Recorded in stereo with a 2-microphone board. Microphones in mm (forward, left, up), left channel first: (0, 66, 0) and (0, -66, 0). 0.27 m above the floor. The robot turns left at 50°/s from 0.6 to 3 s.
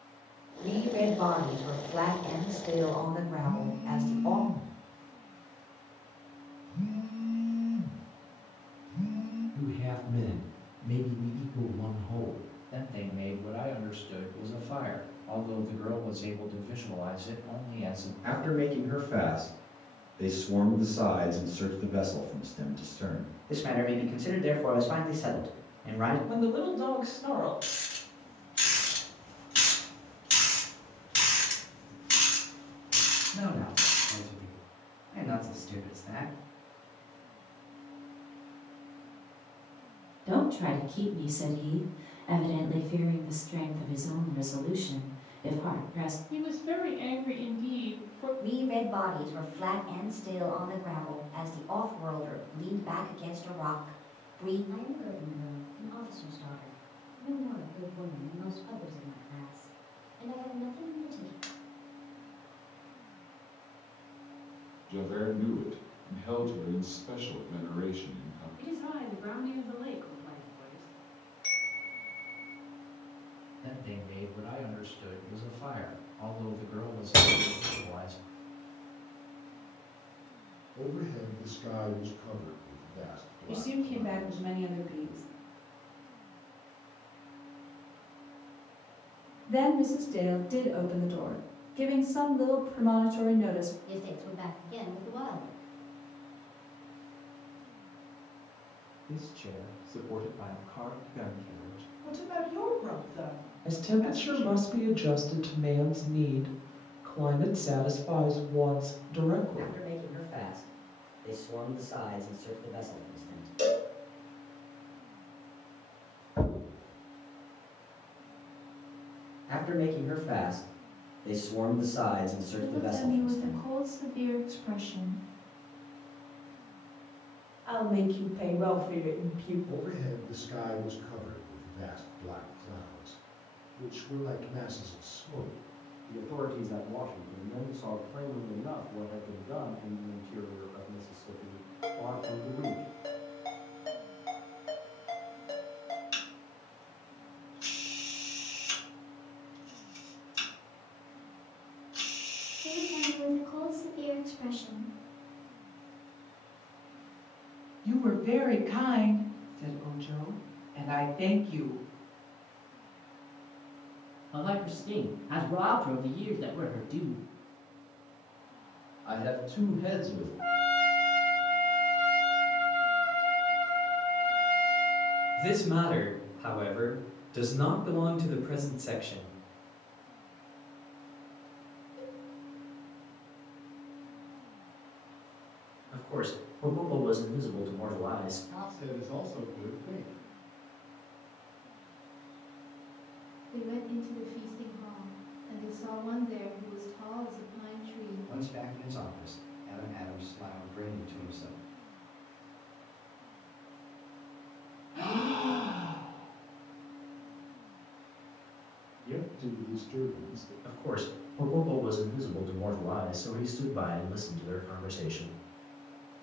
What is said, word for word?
Three red bodies were flat and still on the gravel as the officer two half men, maybe we equal one whole. Then they made what I understood was a fire, although the girl was able to visualize it only as a... After making her fast, they swarmed the sides and searched the vessel from stem to stern. This matter may be considered therefore as finally settled, and rise... When the little dog snarled... No, no, answered he. I am not so stupid as that. Don't try to keep me, said he, evidently fearing the strength of his own resolution, if hard pressed. He was very angry indeed, for three red bodies were flat and still on the gravel as the off-worlder leaned back against a rock, breathing. I am Gurdon, an officer's daughter. No more a good woman than most others in my class, and I have nothing to take. Javert knew it, and held her in special veneration in company. It is I, the brownie of the lake, replied the voice. Then they made what I understood was a fire, although the girl was able to visualize. Overhead, the sky was covered with vast black. He soon came back with many other bees. Then Missus Dale did open the door, giving some little premonitory notice. The estates were back again with the Wilder. This chair, supported by a carved gun carriage. What about your grump, though? As temperature must be adjusted to man's need, climate satisfies wants directly. After making her fast, they swarmed the sides and searched the vessel from stem to stern. After making her fast, they swarmed the sides and searched the vessel from stem. With a cold, severe expression. I'll make you pay well for your impute. Overhead, the sky was covered with vast black clouds, which were like masses of smoke. The authorities at Washington then saw plainly enough what had been done in the interior of Mississippi, far from the region. They looked at me with a cold, severe expression. You were very kind, said Ojo, and I thank you. A viper's sting has robbed her of the years that were her due. I have two heads with me. This matter, however, does not belong to the present section. Of course, Popopo was invisible to mortal eyes. Top's head is also good thing. They went into the feasting hall, and they saw one there who was tall as a pine tree. Once back in his office, Adam Adams smiled grinning to himself. Yet to the disturbance. Of course, Popopo was invisible to mortal eyes, so he stood by and listened to their conversation.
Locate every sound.
0.6 s a woman speaking: 20° right (ahead or behind), 1.0 m; by 4.4 s 15° left (ahead or behind), 1.0 m
3.4 s a phone buzzing: 25° left (ahead or behind), 1.8 m
9.6 s a man speaking: 15° right (ahead or behind), 1.7 m
12.7 s a man speaking: 30° left (ahead or behind), 1.3 m
18.2 s a man speaking: 20° right (ahead or behind), 1.3 m
23.5 s a man speaking: centre (ahead or behind), 0.9 m
26.3 s a woman speaking: 30° left (ahead or behind), 1.1 m
27.6 s a rattle: 10° left (ahead or behind), 1.9 m
33.3 s a man speaking: 20° left (ahead or behind), 1.8 m
40.2 s a woman speaking: 30° right (ahead or behind), 1.6 m
46.3 s a woman speaking: 30° left (ahead or behind), 1.3 m
48.4 s a woman speaking: 10° right (ahead or behind), 1.2 m
54.7 s a woman speaking: centre (ahead or behind), 1.6 m
61.4 s a pop: 5° left (ahead or behind), 0.6 m
64.9 s a man speaking: 20° left (ahead or behind), 1.2 m
68.6 s a woman speaking: 25° left (ahead or behind), 2.0 m
71.4 s a chime: 35° right (ahead or behind), 1.7 m
73.6 s a man speaking: 35° left (ahead or behind), 1.9 m
77.1 s breaking glass: 30° left (ahead or behind), 1.6 m
80.8 s a man speaking: 55° left (ahead or behind), 1.6 m
83.5 s a woman speaking: 15° right (ahead or behind), 1.5 m
89.5 s a woman speaking: 15° left (ahead or behind), 1.1 m
93.8 s a woman speaking: 15° left (ahead or behind), 1.0 m
99.1 s a man speaking: centre (ahead or behind), 1.6 m
102.0 s a woman speaking: 5° left (ahead or behind), 1.9 m
103.7 s a woman speaking: 5° left (ahead or behind), 0.9 m
109.6 s a man speaking: 30° left (ahead or behind), 1.8 m
113.6 s a cowbell: 80° right, 0.5 m
116.4 s a thud: 30° left (ahead or behind), 1.7 m
119.5 s a man speaking: 30° left (ahead or behind), 1.1 m
122.6 s a woman speaking: 20° right (ahead or behind), 1.5 m
127.7 s a woman speaking: 10° right (ahead or behind), 1.4 m
129.7 s a man speaking: 30° right (ahead or behind), 1.7 m
136.1 s a man speaking: 15° left (ahead or behind), 1.3 m
141.8 s a ringtone: 25° left (ahead or behind), 0.6 m
146.1 s a camera shutter: 25° left (ahead or behind), 1.9 m
152.6 s a woman speaking: 35° left (ahead or behind), 1.3 m
157.8 s a woman speaking: 15° right (ahead or behind), 1.5 m
164.3 s a man speaking: 30° right (ahead or behind), 1.8 m
169.1 s a man speaking: 30° left (ahead or behind), 1.2 m
170.4 s a trumpet: 20° left (ahead or behind), 0.9 m
175.4 s a man speaking: centre (ahead or behind), 0.9 m
182.0 s a cowbell: 25° left (ahead or behind), 1.3 m
185.9 s a man speaking: 15° left (ahead or behind), 1.1 m
188.5 s a man speaking: 20° right (ahead or behind), 0.9 m
193.5 s a woman speaking: 20° right (ahead or behind), 1.0 m
198.3 s a man speaking: 15° right (ahead or behind), 1.2 m
204.9 s a gasp: 45° left (ahead or behind), 1.7 m
209.0 s a man speaking: 45° left (ahead or behind), 1.2 m
210.6 s a man speaking: 5° left (ahead or behind), 1.3 m